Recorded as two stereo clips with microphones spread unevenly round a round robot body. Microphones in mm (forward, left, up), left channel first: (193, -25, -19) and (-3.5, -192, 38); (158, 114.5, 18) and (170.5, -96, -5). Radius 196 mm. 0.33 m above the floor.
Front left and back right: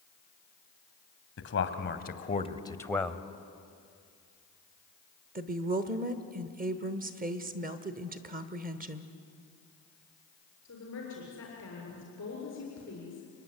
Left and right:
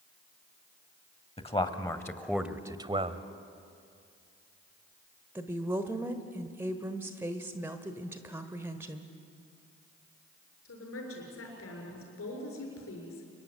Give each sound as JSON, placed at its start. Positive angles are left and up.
{"t": 1.4, "sound": "a man speaking", "azimuth_deg": 30, "distance_m": 2.0}
{"t": 5.3, "sound": "a woman speaking", "azimuth_deg": -125, "distance_m": 1.2}
{"t": 10.7, "sound": "a woman speaking", "azimuth_deg": 95, "distance_m": 6.5}